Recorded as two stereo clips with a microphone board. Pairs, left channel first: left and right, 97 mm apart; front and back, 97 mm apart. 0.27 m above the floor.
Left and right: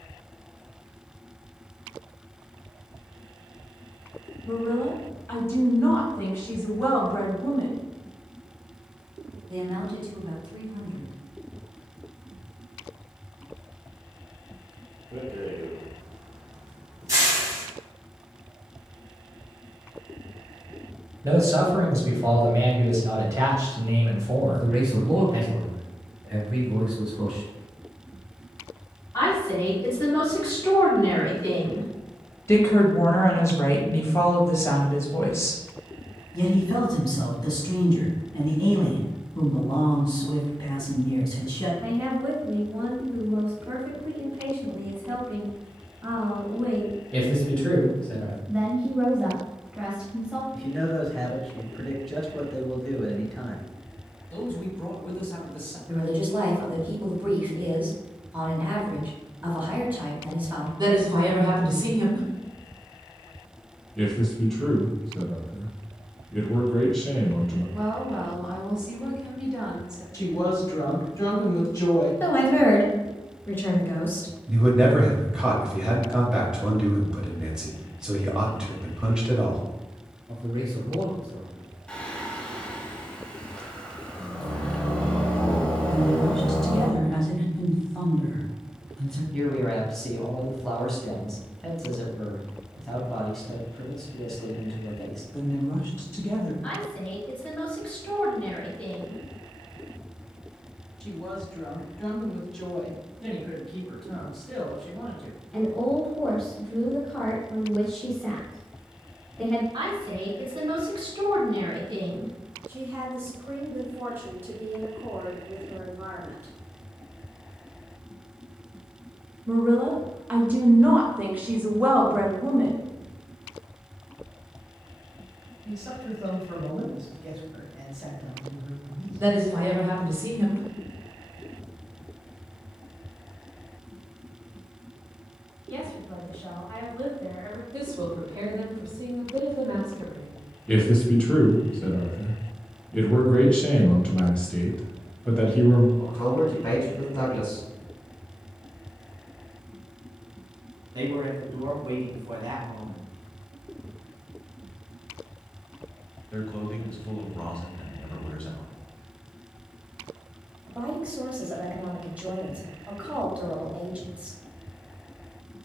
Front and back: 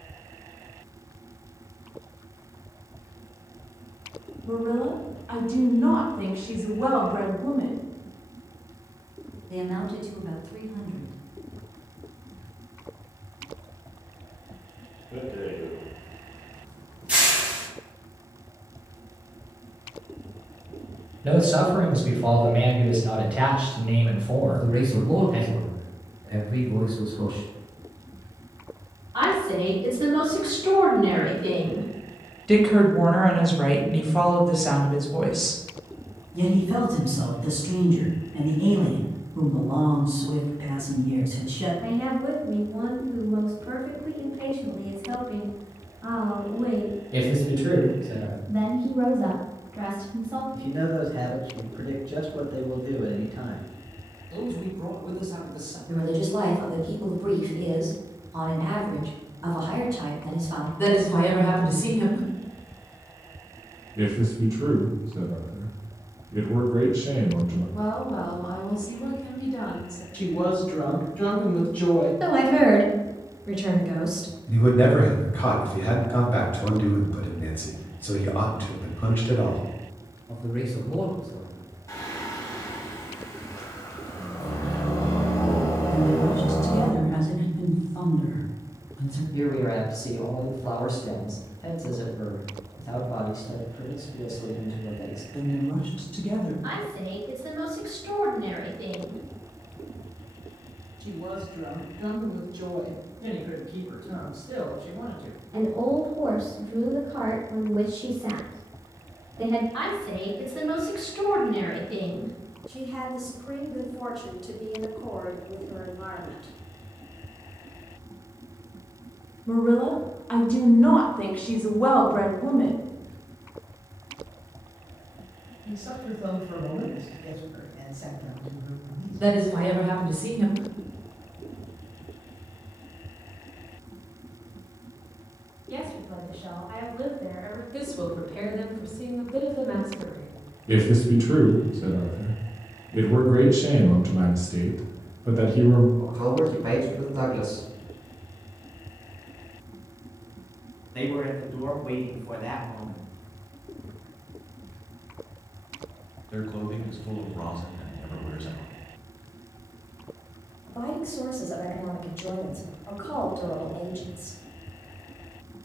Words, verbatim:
Marilla, I do not think she's a well-bred woman. They amounted to about three hundred. Okay. No sufferings befall the man who is not attached to name and form. The race will hold everyone. Every voice was hushed. I say it's the most extraordinary thing. Dick heard Warner on his right, and he followed the sound of his voice. Yet he felt himself the stranger and the alien whom the long, swift passing years had shut. I have with me one who most perfectly and patiently is helping. I'll wait. If this be true, said I. Then he rose up, dressed himself. If you know those habits, you predict just what they will do at any time. Those we brought with us out of the sun. The religious life of the people of Brief is, on an average, of a higher type than is found. That is why I ever happened to see him. If this be true, said Arthur, it were a great shame, Orgeron. Well, well, I will see what can be done, said she was drunk, drunken with joy. So I've heard, returned the ghost. You would never have been caught if you hadn't gone back to undo him, put in Nancy, so he ought to have been punished at all. Of the race of mortals, though. And they rushed together as it had been thunder. Here we are apt to see all the flower stems, heads as it were, without bodies studded promiscuously into their base. And they rushed together. I say it's the most extraordinary thing. She was drunk, drunken with joy. Jenny couldn't keep her tongue still if she wanted to. An old horse drew the cart on which she sat. They had, I say, it's the most extraordinary thing. She had the supreme good fortune to be in accord with her environment. Marilla, I do not think she's a well-bred woman. He sucked her thumb for a moment as he gets her and sat down to her knees. That is if I ever happened to see him. Yes, replied Michelle, I have lived there. This will prepare them for seeing a bit of the masquerade. If this be true, said Arthur, it were great shame unto man's state, but that he were... October debates with Douglas. They were at the door waiting for that moment. Their clothing is full of rosin and never wears out. Abiding sources of economic enjoyments are called durable agents.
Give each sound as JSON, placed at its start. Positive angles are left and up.
{"t": 4.5, "sound": "a woman speaking", "azimuth_deg": 140, "distance_m": 1.7}
{"t": 9.5, "sound": "a woman speaking", "azimuth_deg": -100, "distance_m": 1.9}
{"t": 15.1, "sound": "a rattle", "azimuth_deg": -110, "distance_m": 1.5}
{"t": 21.2, "sound": "a man speaking", "azimuth_deg": -110, "distance_m": 1.4}
{"t": 24.5, "sound": "a man speaking", "azimuth_deg": -170, "distance_m": 1.4}
{"t": 29.1, "sound": "a woman speaking", "azimuth_deg": 135, "distance_m": 1.8}
{"t": 32.5, "sound": "a woman speaking", "azimuth_deg": 90, "distance_m": 1.0}
{"t": 36.3, "sound": "a man speaking", "azimuth_deg": 130, "distance_m": 2.0}
{"t": 41.8, "sound": "a woman speaking", "azimuth_deg": -140, "distance_m": 1.8}
{"t": 47.1, "sound": "a man speaking", "azimuth_deg": 165, "distance_m": 2.0}
{"t": 48.5, "sound": "a woman speaking", "azimuth_deg": -155, "distance_m": 1.6}
{"t": 50.5, "sound": "a man speaking", "azimuth_deg": 175, "distance_m": 1.2}
{"t": 54.3, "sound": "a man speaking", "azimuth_deg": 155, "distance_m": 1.4}
{"t": 55.9, "sound": "a woman speaking", "azimuth_deg": -155, "distance_m": 1.9}
{"t": 60.8, "sound": "a woman speaking", "azimuth_deg": -60, "distance_m": 2.0}
{"t": 64.0, "sound": "a man speaking", "azimuth_deg": 175, "distance_m": 1.1}
{"t": 67.7, "sound": "a woman speaking", "azimuth_deg": -10, "distance_m": 1.4}
{"t": 70.1, "sound": "a woman speaking", "azimuth_deg": 65, "distance_m": 1.6}
{"t": 72.2, "sound": "a woman speaking", "azimuth_deg": 105, "distance_m": 1.1}
{"t": 74.5, "sound": "a man speaking", "azimuth_deg": -15, "distance_m": 1.0}
{"t": 80.3, "sound": "a man speaking", "azimuth_deg": -85, "distance_m": 1.0}
{"t": 81.9, "sound": "singing", "azimuth_deg": 20, "distance_m": 0.8}
{"t": 85.9, "sound": "a woman speaking", "azimuth_deg": 10, "distance_m": 1.5}
{"t": 89.3, "sound": "a man speaking", "azimuth_deg": 5, "distance_m": 1.5}
{"t": 95.3, "sound": "a woman speaking", "azimuth_deg": 60, "distance_m": 1.0}
{"t": 96.6, "sound": "a woman speaking", "azimuth_deg": 160, "distance_m": 1.6}
{"t": 101.0, "sound": "a woman speaking", "azimuth_deg": 170, "distance_m": 1.3}
{"t": 103.2, "sound": "a man speaking", "azimuth_deg": 175, "distance_m": 1.5}
{"t": 105.5, "sound": "a woman speaking", "azimuth_deg": 170, "distance_m": 1.1}
{"t": 109.7, "sound": "a woman speaking", "azimuth_deg": -85, "distance_m": 1.9}
{"t": 112.7, "sound": "a woman speaking", "azimuth_deg": -90, "distance_m": 0.9}
{"t": 119.5, "sound": "a woman speaking", "azimuth_deg": -45, "distance_m": 0.9}
{"t": 125.7, "sound": "a man speaking", "azimuth_deg": -170, "distance_m": 1.8}
{"t": 129.2, "sound": "a woman speaking", "azimuth_deg": -125, "distance_m": 1.0}
{"t": 135.7, "sound": "a woman speaking", "azimuth_deg": 130, "distance_m": 1.7}
{"t": 137.7, "sound": "a woman speaking", "azimuth_deg": -90, "distance_m": 1.7}
{"t": 140.7, "sound": "a man speaking", "azimuth_deg": 160, "distance_m": 1.2}
{"t": 146.0, "sound": "a man speaking", "azimuth_deg": 150, "distance_m": 2.0}
{"t": 150.9, "sound": "a man speaking", "azimuth_deg": -70, "distance_m": 1.7}
{"t": 156.3, "sound": "a man speaking", "azimuth_deg": 35, "distance_m": 0.9}
{"t": 160.7, "sound": "a woman speaking", "azimuth_deg": -25, "distance_m": 1.0}